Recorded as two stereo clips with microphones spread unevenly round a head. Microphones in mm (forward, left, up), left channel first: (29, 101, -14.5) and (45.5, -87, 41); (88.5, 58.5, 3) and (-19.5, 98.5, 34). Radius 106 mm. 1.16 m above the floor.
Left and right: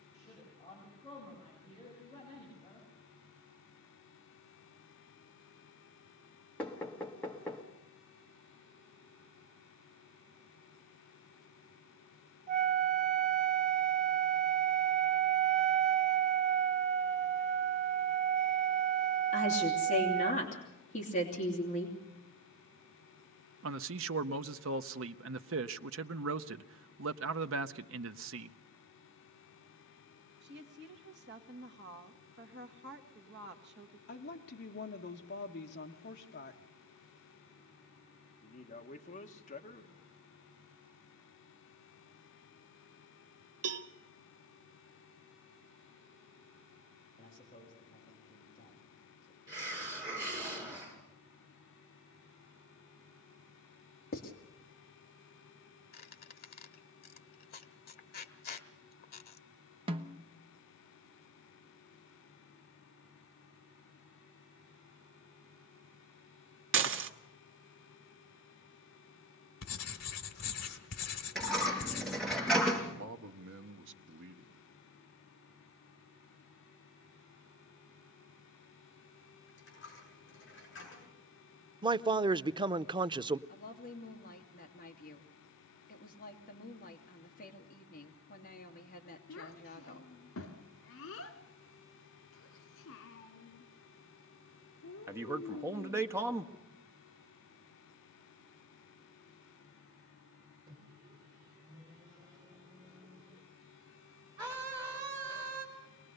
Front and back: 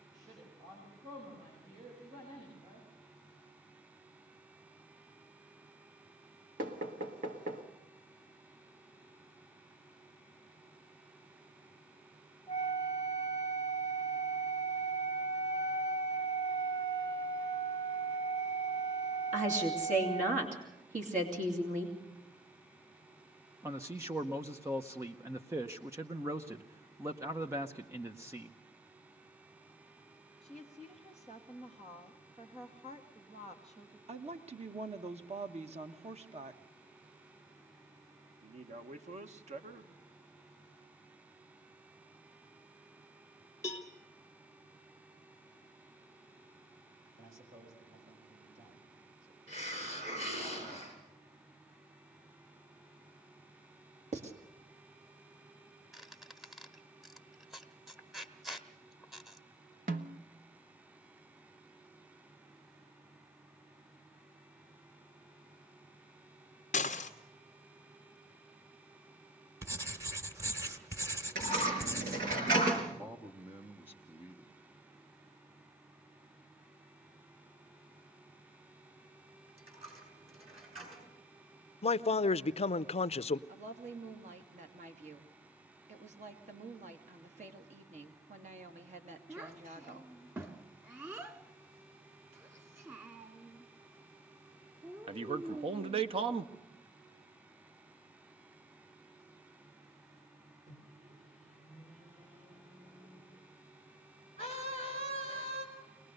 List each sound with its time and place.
0.1 s a woman speaking: 170° left, 5.5 m
6.6 s knocking: straight behind, 1.4 m
12.5 s a flute: 95° right, 0.6 m
19.3 s a woman speaking: 150° left, 3 m
23.6 s a man speaking: 120° right, 0.6 m
30.4 s a woman speaking: 130° right, 1.4 m
34.1 s a woman speaking: 125° left, 1.3 m
38.4 s a man speaking: 135° left, 1.3 m
43.6 s a cowbell: 85° right, 1.0 m
47.2 s a man speaking: 160° left, 6 m
49.5 s a hiss: 155° right, 5.5 m
54.1 s writing: 135° left, 1.8 m
55.9 s a squeak: 105° left, 0.9 m
59.9 s a snare drum: 155° right, 0.6 m
66.7 s dishes clattering: 80° right, 1.0 m
69.6 s writing: 110° left, 1.5 m
71.3 s a dropped coin: 170° right, 5.5 m
72.8 s a man speaking: 115° right, 1.0 m
79.5 s a dropped coin: 135° left, 7 m
81.8 s a man speaking: 10° right, 0.5 m
83.5 s a woman speaking: 140° left, 1.8 m
89.3 s a child speaking: 90° left, 2 m
95.1 s a man speaking: 175° right, 0.7 m
100.7 s a microwave: 140° right, 3 m
104.4 s a scream: 160° right, 5.5 m